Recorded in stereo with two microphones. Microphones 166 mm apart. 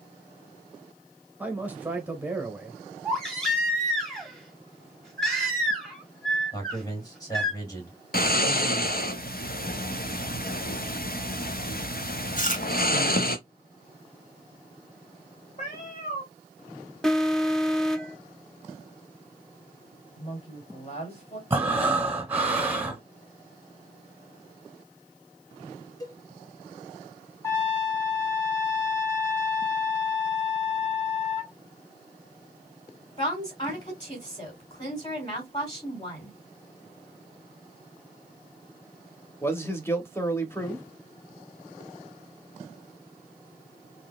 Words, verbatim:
I must drive the bear away. Doctor Vince sat rigid. Monkey with the loudest fucking... Braun's Arnica Tooth Soap, Cleanser and Mouthwash in one. Was his guilt thoroughly proved?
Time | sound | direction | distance
1.4 | a man speaking | 10° right (ahead or behind) | 1.1 m
3.0 | a baby crying | 5° left (ahead or behind) | 1.8 m
6.5 | a man speaking | 25° left (ahead or behind) | 2.5 m
8.1 | snoring | 65° left (ahead or behind) | 0.6 m
12.4 | chewing | 55° left (ahead or behind) | 0.9 m
15.6 | a cat meowing | 45° left (ahead or behind) | 1.6 m
17.0 | an alarm | 5° left (ahead or behind) | 0.7 m
20.2 | a woman speaking | 40° left (ahead or behind) | 1.8 m
21.5 | breathing | 10° right (ahead or behind) | 1.7 m
26.0 | a cowbell | 25° left (ahead or behind) | 1.4 m
27.4 | a trumpet | 20° left (ahead or behind) | 2.5 m
33.2 | a woman speaking | 30° left (ahead or behind) | 2.5 m
39.4 | a man speaking | 15° left (ahead or behind) | 0.9 m